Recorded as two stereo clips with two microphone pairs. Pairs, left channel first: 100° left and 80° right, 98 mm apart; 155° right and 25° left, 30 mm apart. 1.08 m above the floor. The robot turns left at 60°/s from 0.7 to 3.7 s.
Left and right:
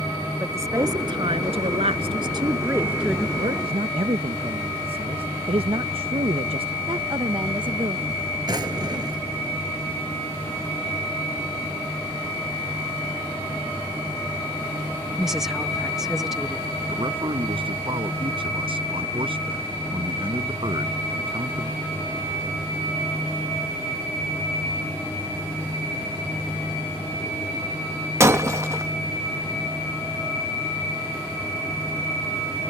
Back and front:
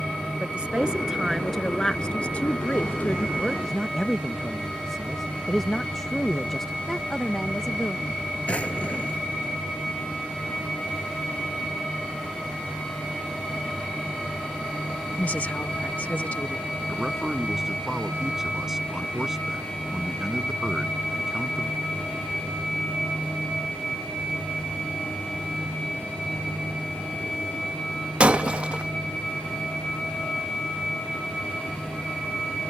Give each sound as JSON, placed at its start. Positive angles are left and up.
{"t": 0.4, "sound": "a woman speaking", "azimuth_deg": -20}
{"t": 3.4, "sound": "a man speaking", "azimuth_deg": -60}
{"t": 6.9, "sound": "a woman speaking", "azimuth_deg": -80}
{"t": 8.5, "sound": "a drawer", "azimuth_deg": -125}
{"t": 15.2, "sound": "a woman speaking", "azimuth_deg": -165}
{"t": 16.9, "sound": "a man speaking", "azimuth_deg": -55}
{"t": 28.2, "sound": "breaking glass", "azimuth_deg": -20}